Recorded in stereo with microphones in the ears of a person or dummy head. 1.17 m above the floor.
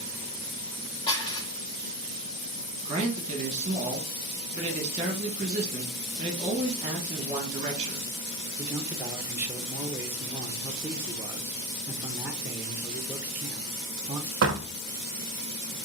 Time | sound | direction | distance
1.1 | dishes clattering | 20° left (ahead or behind) | 1.4 m
2.9 | a man speaking | 25° right (ahead or behind) | 1.2 m
8.6 | a man speaking | 15° right (ahead or behind) | 0.7 m
14.4 | a door slam | 80° right | 0.6 m